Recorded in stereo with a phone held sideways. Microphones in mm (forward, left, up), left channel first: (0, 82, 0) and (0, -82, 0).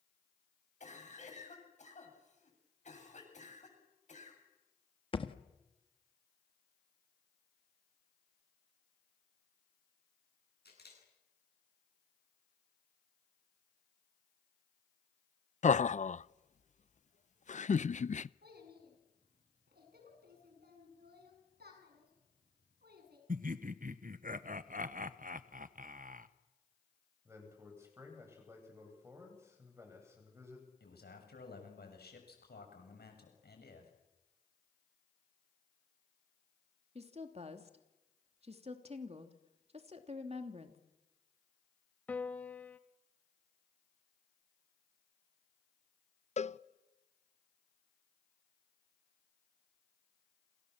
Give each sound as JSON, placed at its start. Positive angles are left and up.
{"t": 0.8, "sound": "a cough", "side_deg": 45, "distance_m": 8.0}
{"t": 5.1, "sound": "a thud", "side_deg": 35, "distance_m": 1.2}
{"t": 10.7, "sound": "a camera shutter", "side_deg": 85, "distance_m": 10.0}
{"t": 15.6, "sound": "laughter", "side_deg": 50, "distance_m": 0.6}
{"t": 18.4, "sound": "a child speaking", "side_deg": -80, "distance_m": 7.5}
{"t": 23.3, "sound": "laughter", "side_deg": -55, "distance_m": 1.1}
{"t": 27.2, "sound": "a man speaking", "side_deg": -15, "distance_m": 9.0}
{"t": 30.8, "sound": "a man speaking", "side_deg": 80, "distance_m": 7.0}
{"t": 37.0, "sound": "a woman speaking", "side_deg": -40, "distance_m": 2.5}
{"t": 42.1, "sound": "a piano", "side_deg": 10, "distance_m": 1.2}
{"t": 46.4, "sound": "a cowbell", "side_deg": 45, "distance_m": 0.5}